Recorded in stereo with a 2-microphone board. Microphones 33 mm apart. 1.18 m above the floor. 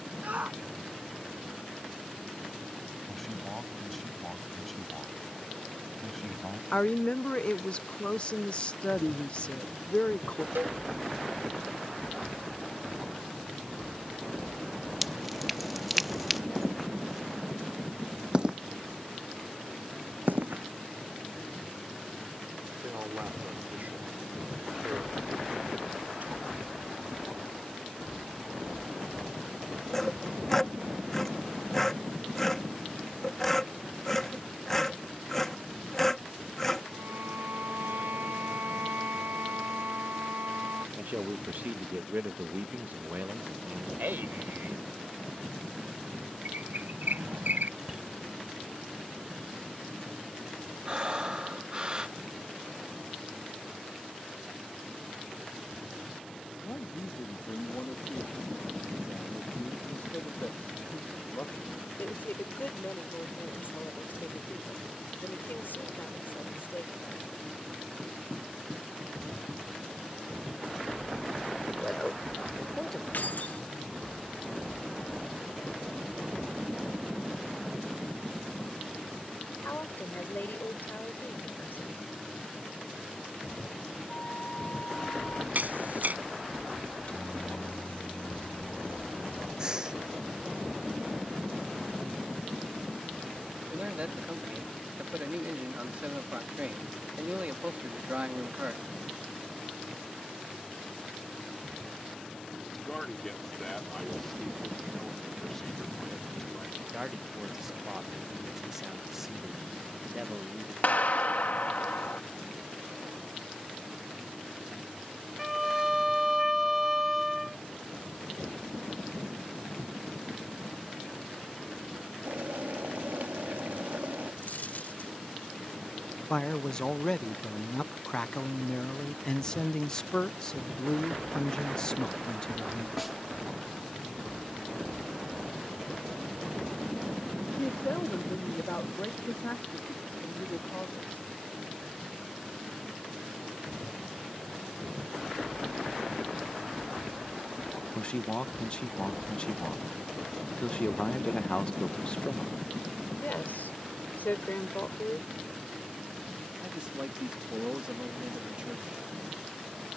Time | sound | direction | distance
0.2 | a shout | 55° right (ahead or behind) | ?
3.1 | a man speaking | centre (ahead or behind) | ?
6.7 | a woman speaking | 35° left (ahead or behind) | ?
10.6 | a cowbell | 80° right | ?
15.0 | dripping | 5° right (ahead or behind) | ?
16.6 | footsteps | 5° left (ahead or behind) | ?
22.8 | a man speaking | 60° right (ahead or behind) | ?
29.9 | sawing | 15° left (ahead or behind) | ?
36.9 | a violin | 90° right | ?
41.0 | a man speaking | 55° right (ahead or behind) | ?
44.0 | a man speaking | 80° right | ?
46.5 | a squeak | 75° right (ahead or behind) | ?
47.8 | a bicycle bell | 20° right (ahead or behind) | ?
50.9 | breathing | 30° right (ahead or behind) | ?
56.6 | a man speaking | 80° left | ?
62.0 | a woman speaking | 75° left (ahead or behind) | ?
68.0 | knocking | 5° left (ahead or behind) | ?
71.8 | a man speaking | 10° left (ahead or behind) | ?
73.1 | keys jangling | 60° left (ahead or behind) | ?
79.6 | a woman speaking | 85° left | ?
84.1 | a flute | 40° left (ahead or behind) | ?
85.5 | a camera shutter | 55° right (ahead or behind) | ?
86.8 | a microwave | 40° left (ahead or behind) | ?
89.6 | breathing | 25° right (ahead or behind) | ?
93.7 | a man speaking | 45° right (ahead or behind) | ?
102.6 | a man speaking | 10° left (ahead or behind) | ?
106.8 | a man speaking | 15° right (ahead or behind) | ?
110.8 | a clap | 55° left (ahead or behind) | ?
115.4 | a violin | 5° right (ahead or behind) | ?
122.2 | boiling | 65° right (ahead or behind) | ?
124.4 | a dropped coin | 55° left (ahead or behind) | ?
126.3 | a man speaking | 25° left (ahead or behind) | ?
133.0 | a snare drum | 5° right (ahead or behind) | ?
137.5 | a woman speaking | 60° left (ahead or behind) | ?
147.9 | a man speaking | 35° left (ahead or behind) | ?
153.2 | a woman speaking | 65° left (ahead or behind) | ?
156.6 | a man speaking | 35° right (ahead or behind) | ?